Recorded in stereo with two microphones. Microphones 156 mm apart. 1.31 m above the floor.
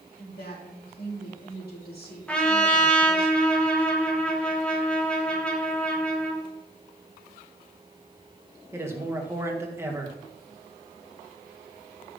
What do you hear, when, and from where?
0.2 s a woman speaking: 65° left (ahead or behind), 3 m
2.3 s a trumpet: 5° left (ahead or behind), 1.5 m
8.7 s a man speaking: 15° right (ahead or behind), 1.7 m